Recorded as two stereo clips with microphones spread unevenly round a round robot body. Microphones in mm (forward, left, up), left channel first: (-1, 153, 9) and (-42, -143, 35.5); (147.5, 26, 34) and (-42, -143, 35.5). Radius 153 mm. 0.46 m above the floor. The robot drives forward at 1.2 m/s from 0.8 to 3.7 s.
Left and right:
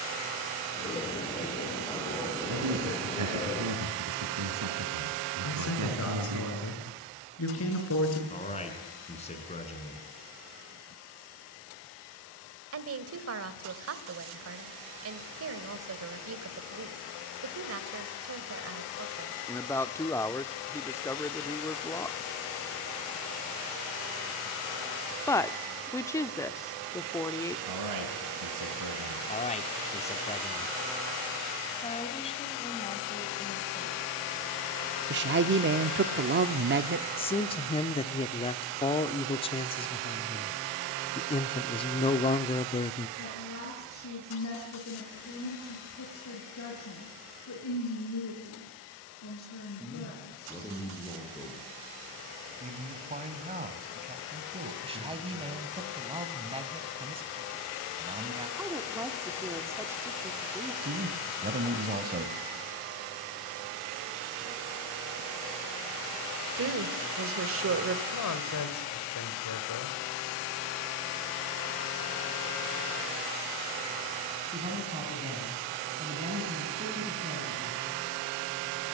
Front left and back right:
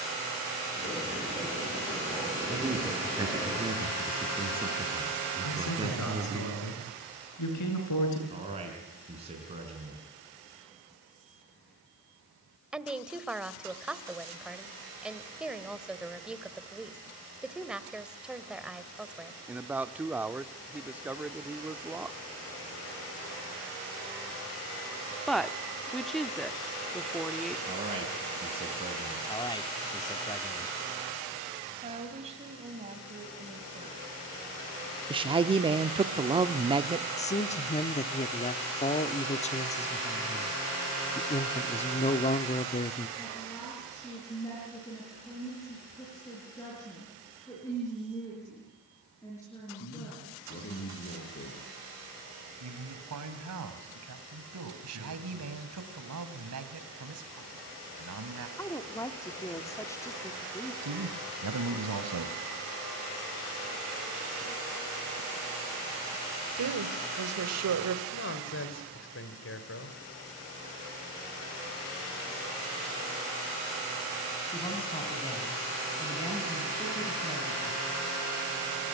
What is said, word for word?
Acredita, essa pergunta eu fiquei surpreso. Eu Essa é tinha pensado a fantasy. mesma coisa. You can afford to. Alright, he said grudgingly. And being too far off to accost the wedding party, and fearing also the rebuke of the police, the two masters turned their eyes elsewhere. In about two hours, he discovered that he was lost. But, which is this? The forty-eight? Alright, he said grudgingly. Alright, he said grudgingly. The Shaggy Man took the love magnet. It seemed to him that he had left all evil chances behind him. The infant was no longer a burden. At last he was met with an acclaimed Pittsburgh judgment for ingenuity and turned trust. What do you want to do? Give me a fine house, Captain Phil. The Shaggy Man took the love magnet from his pocket and unwrapped. I don't like to hear of such distant agreement. See? The other movies also. Duke was her short-lived nonsense, explained Scarecrow. He hung his top again, and began to think quickly to plan for something.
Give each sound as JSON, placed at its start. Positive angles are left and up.
{"t": 2.5, "sound": "a man speaking", "azimuth_deg": -55, "distance_m": 5.0}
{"t": 5.4, "sound": "a man speaking", "azimuth_deg": 35, "distance_m": 7.0}
{"t": 8.3, "sound": "a man speaking", "azimuth_deg": 150, "distance_m": 5.5}
{"t": 12.7, "sound": "a woman speaking", "azimuth_deg": -50, "distance_m": 2.0}
{"t": 19.5, "sound": "a man speaking", "azimuth_deg": 145, "distance_m": 0.8}
{"t": 25.3, "sound": "a woman speaking", "azimuth_deg": 130, "distance_m": 0.9}
{"t": 27.7, "sound": "a man speaking", "azimuth_deg": -70, "distance_m": 6.0}
{"t": 29.3, "sound": "a man speaking", "azimuth_deg": 95, "distance_m": 1.0}
{"t": 31.8, "sound": "a woman speaking", "azimuth_deg": 155, "distance_m": 2.5}
{"t": 35.1, "sound": "a man speaking", "azimuth_deg": -90, "distance_m": 0.8}
{"t": 37.2, "sound": "a man speaking", "azimuth_deg": 55, "distance_m": 0.8}
{"t": 43.2, "sound": "a woman speaking", "azimuth_deg": 125, "distance_m": 6.5}
{"t": 49.8, "sound": "a man speaking", "azimuth_deg": -5, "distance_m": 9.0}
{"t": 52.6, "sound": "a man speaking", "azimuth_deg": -165, "distance_m": 3.0}
{"t": 54.8, "sound": "a man speaking", "azimuth_deg": -170, "distance_m": 3.0}
{"t": 58.6, "sound": "a woman speaking", "azimuth_deg": -15, "distance_m": 1.4}
{"t": 60.8, "sound": "a man speaking", "azimuth_deg": -160, "distance_m": 2.5}
{"t": 66.6, "sound": "a woman speaking", "azimuth_deg": -140, "distance_m": 2.0}
{"t": 68.1, "sound": "a man speaking", "azimuth_deg": 80, "distance_m": 2.0}
{"t": 74.5, "sound": "a man speaking", "azimuth_deg": -25, "distance_m": 5.0}